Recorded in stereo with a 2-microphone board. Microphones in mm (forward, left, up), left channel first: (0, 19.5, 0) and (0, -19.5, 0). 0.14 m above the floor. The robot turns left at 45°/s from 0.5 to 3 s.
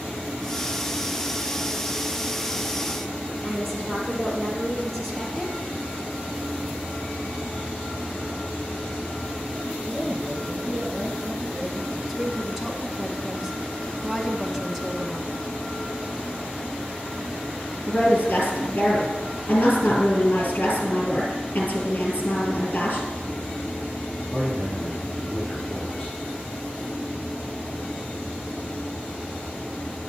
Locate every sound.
3.4 s a woman speaking: 5° left (ahead or behind), 3.5 m
9.9 s a woman speaking: 20° right (ahead or behind), 5 m
12.1 s a woman speaking: 5° right (ahead or behind), 1.6 m
17.9 s a woman speaking: 45° left (ahead or behind), 3 m
24.3 s a man speaking: 10° left (ahead or behind), 5 m